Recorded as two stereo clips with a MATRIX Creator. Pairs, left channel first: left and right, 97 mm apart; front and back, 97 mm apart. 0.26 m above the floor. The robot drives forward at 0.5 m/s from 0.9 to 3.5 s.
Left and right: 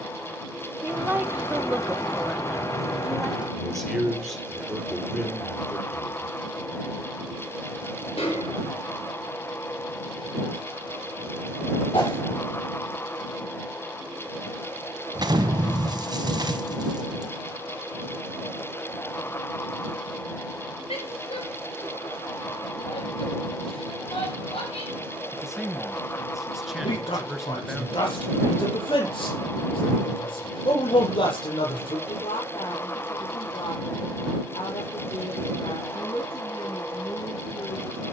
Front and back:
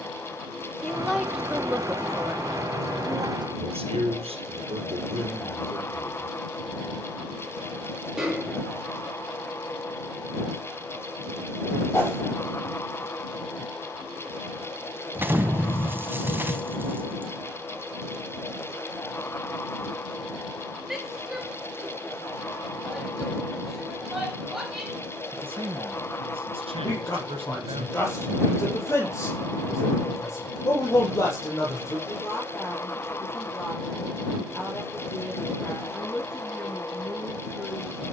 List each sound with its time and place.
0.8 s a woman speaking: 75° right, 0.9 m; by 3.5 s 165° right, 1.5 m
3.5 s a man speaking: 175° left, 6 m
8.2 s a snare drum: 95° left, 5.5 m
11.9 s a whoosh: 65° left, 9.5 m
15.2 s an explosion: 115° right, 2 m
20.9 s a woman speaking: 95° left, 5.5 m
25.3 s a man speaking: 175° right, 3 m
26.8 s a man speaking: 60° left, 8 m
32.1 s a woman speaking: 65° left, 9 m
35.9 s a woman speaking: 100° left, 3.5 m